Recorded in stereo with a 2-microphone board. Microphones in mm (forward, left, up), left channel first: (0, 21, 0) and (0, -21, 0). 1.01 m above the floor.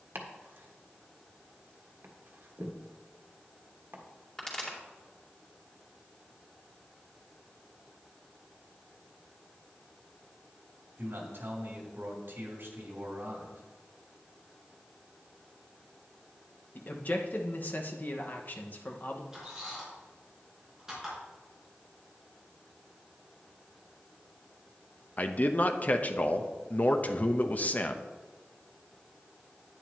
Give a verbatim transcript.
Do not tell me it brought tears to your eyes. The objective necessity of actions from ob- I did not catch it all, nor to whom it was sent.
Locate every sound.
0.1 s chopping: 60° right (ahead or behind), 1.3 m
4.4 s a pop: 15° left (ahead or behind), 3 m
11.0 s a man speaking: 55° right (ahead or behind), 2.5 m
16.8 s a man speaking: 40° left (ahead or behind), 1.1 m
19.3 s a squeak: 10° right (ahead or behind), 4.5 m
25.2 s a man speaking: 35° left (ahead or behind), 0.8 m